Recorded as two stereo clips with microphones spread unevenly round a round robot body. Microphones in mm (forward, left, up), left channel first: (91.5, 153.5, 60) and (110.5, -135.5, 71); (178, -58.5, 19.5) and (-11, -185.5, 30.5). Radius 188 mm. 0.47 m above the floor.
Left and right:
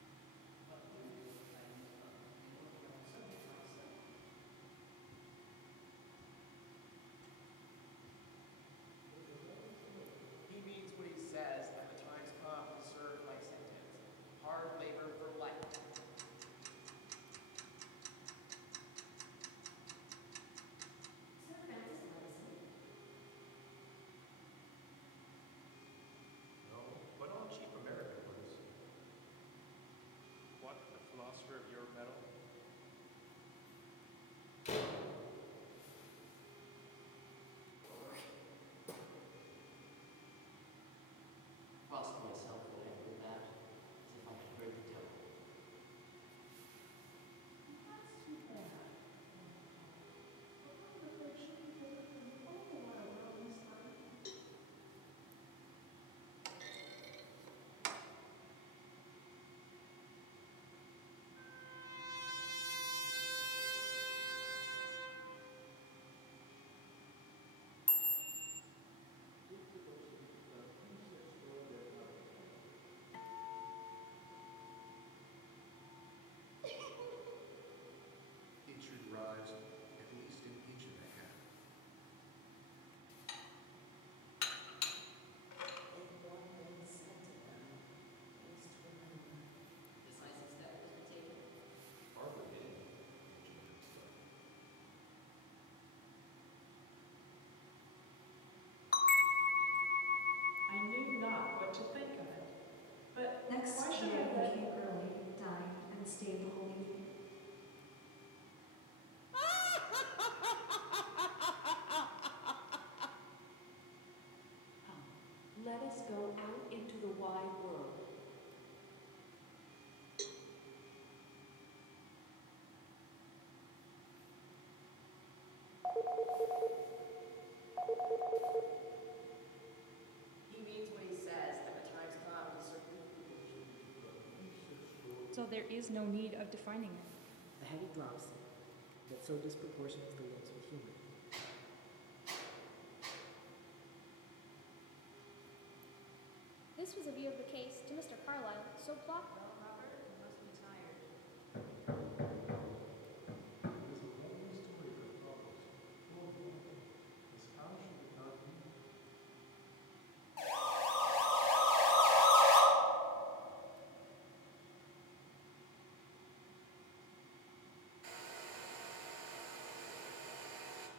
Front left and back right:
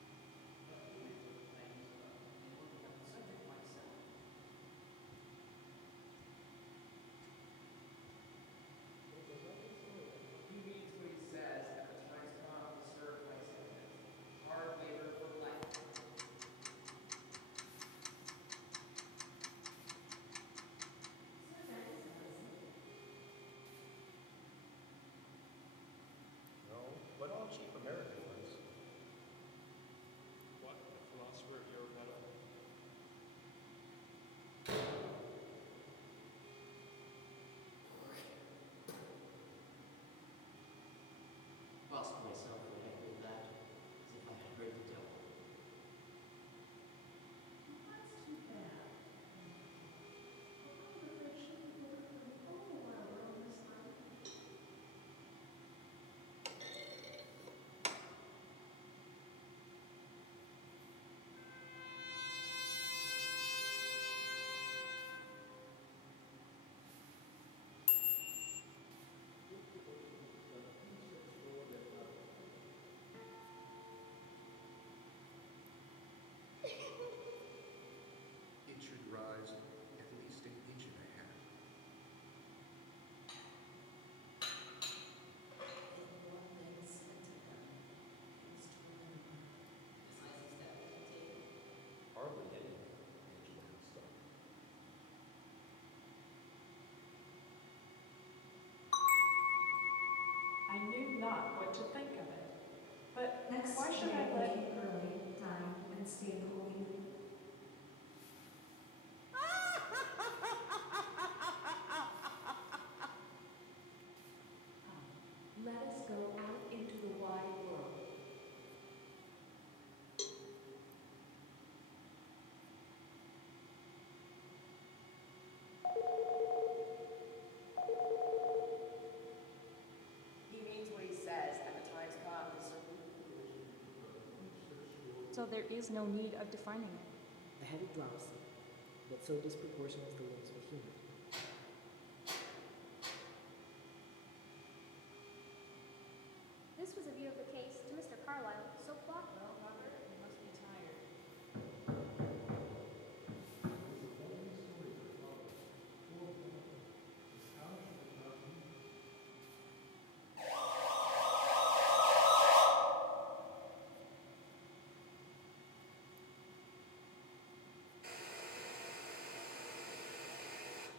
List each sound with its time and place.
0.6 s a man speaking: 100° right, 4 m
2.4 s a man speaking: 70° right, 4 m
4.2 s a whoosh: 145° right, 1.3 m
9.1 s a man speaking: 45° right, 2.5 m
10.5 s a woman speaking: 90° left, 2 m
15.6 s ticking: 55° right, 0.6 m
21.4 s a woman speaking: 100° left, 5 m
26.6 s a man speaking: 80° right, 2.5 m
30.6 s a man speaking: 5° right, 1.7 m
34.6 s a door slam: 160° left, 0.9 m
37.8 s throat clearing: 10° left, 4 m
41.9 s a woman speaking: 110° right, 4.5 m
47.7 s a woman speaking: 115° right, 3 m
54.2 s a cowbell: 155° left, 0.7 m
56.5 s a clunk: 80° right, 1.1 m
61.4 s a trumpet: 10° right, 5 m
67.9 s a chime: 10° left, 0.5 m
69.5 s a man speaking: 25° right, 6 m
73.1 s a guitar: 120° left, 0.6 m
76.6 s a giggle: 100° right, 1.4 m
78.7 s a man speaking: 130° right, 1.8 m
83.3 s dishes clattering: 105° left, 1.3 m
85.9 s a woman speaking: 165° right, 2.5 m
90.0 s a man speaking: 50° left, 6 m
92.2 s a man speaking: 65° right, 2 m
98.9 s a bell: 65° left, 0.8 m
100.7 s a woman speaking: 45° right, 5 m
103.5 s a woman speaking: 55° left, 6 m
109.3 s laughter: 140° left, 0.7 m
114.8 s a woman speaking: 160° left, 1.3 m
120.2 s a cowbell: 30° right, 1.2 m
125.8 s a phone ringing: straight ahead, 1.3 m
130.5 s a woman speaking: 45° right, 4 m
132.9 s a man speaking: 80° left, 5 m
135.3 s a woman speaking: 85° right, 0.7 m
137.6 s a man speaking: 120° right, 0.9 m
141.3 s a whoosh: 80° right, 3.5 m
146.8 s a woman speaking: 140° left, 0.7 m
149.3 s a woman speaking: 85° right, 3.5 m
151.5 s hammering: 160° left, 0.7 m
153.8 s a man speaking: 125° left, 3 m
160.4 s a siren: 95° left, 3 m; by 162.6 s 105° left, 4.5 m
168.0 s a hair dryer: 95° right, 1.9 m